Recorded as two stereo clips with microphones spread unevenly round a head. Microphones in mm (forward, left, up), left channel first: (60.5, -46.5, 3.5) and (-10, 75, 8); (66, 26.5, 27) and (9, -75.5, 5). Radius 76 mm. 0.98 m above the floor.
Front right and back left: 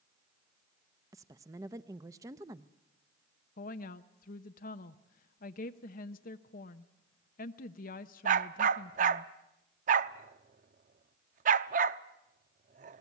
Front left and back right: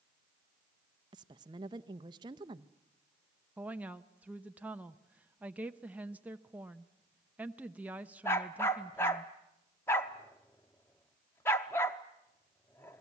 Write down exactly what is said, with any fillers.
A specimen of an English gentleman. Going out through the tunnel, I gave the hens their corn, emptied the ice from their drinking pan.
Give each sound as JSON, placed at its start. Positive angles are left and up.
{"t": 1.1, "sound": "a woman speaking", "azimuth_deg": -170, "distance_m": 0.7}
{"t": 3.6, "sound": "a woman speaking", "azimuth_deg": -45, "distance_m": 0.8}
{"t": 8.2, "sound": "a dog barking", "azimuth_deg": 125, "distance_m": 0.6}